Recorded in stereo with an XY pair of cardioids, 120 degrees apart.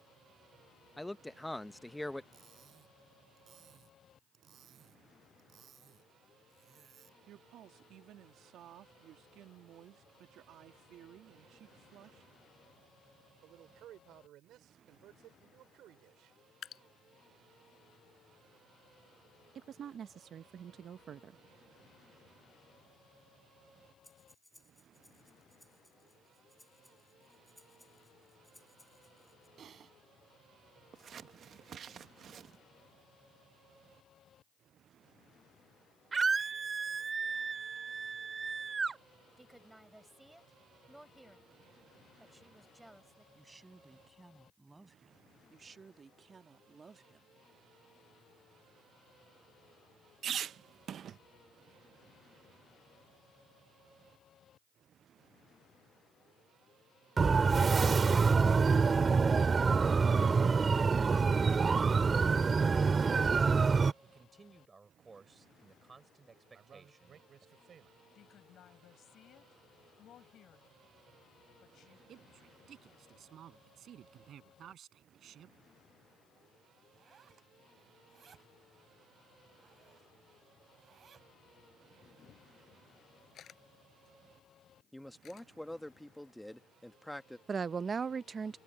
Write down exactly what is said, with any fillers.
I looked at Hans to hear what... Your pulse even and soft, your skin moist, but your eye fiery and cheek flushed. A little curry powder in this converts it into a curry dish. It was not necessary for him to go further. He could neither see it nor hear it, but she was jealously. You surely cannot love him. You surely cannot love him. Great risk of failure. He could neither see it nor hear it. But she... It was ridiculously small and conceited compared with our stately ship. You must watch what other people did and practice. But I will now return to...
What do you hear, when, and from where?
1.0 s a man speaking: 5° left
2.3 s cutlery clinking: 45° right
7.3 s a woman speaking: 70° right
13.4 s a man speaking: 70° right
16.6 s dripping: 45° left
19.6 s a woman speaking: 50° right
24.0 s breathing: 5° left
29.6 s typing on a keyboard: 45° right
30.9 s scissors: 50° right
36.1 s a scream: 25° right
39.4 s a woman speaking: 5° right
43.4 s a woman speaking: 15° right
45.5 s a woman speaking: 30° right
50.2 s a squeak: 50° right
57.2 s a siren: 30° right
64.0 s a man speaking: 25° right
66.5 s a man speaking: 45° right
68.2 s a woman speaking: 55° left
72.1 s a man speaking: 55° right
76.9 s a zipper: 40° right
82.0 s a camera shutter: 45° left
84.9 s a man speaking: 5° left
87.5 s a woman speaking: 30° right